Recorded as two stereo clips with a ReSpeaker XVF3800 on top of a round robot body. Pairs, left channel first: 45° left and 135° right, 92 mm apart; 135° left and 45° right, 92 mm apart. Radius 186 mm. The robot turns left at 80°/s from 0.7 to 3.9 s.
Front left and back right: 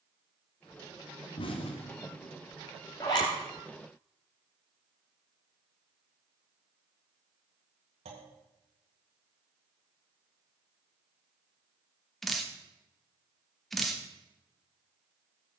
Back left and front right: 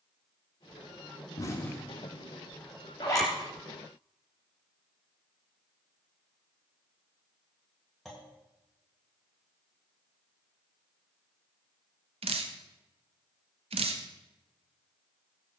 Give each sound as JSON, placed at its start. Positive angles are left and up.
{"t": 1.4, "sound": "an explosion", "azimuth_deg": 80, "distance_m": 1.7}
{"t": 3.0, "sound": "a zipper", "azimuth_deg": 95, "distance_m": 1.0}
{"t": 8.1, "sound": "a clunk", "azimuth_deg": -135, "distance_m": 1.6}
{"t": 12.2, "sound": "dripping", "azimuth_deg": -45, "distance_m": 1.3}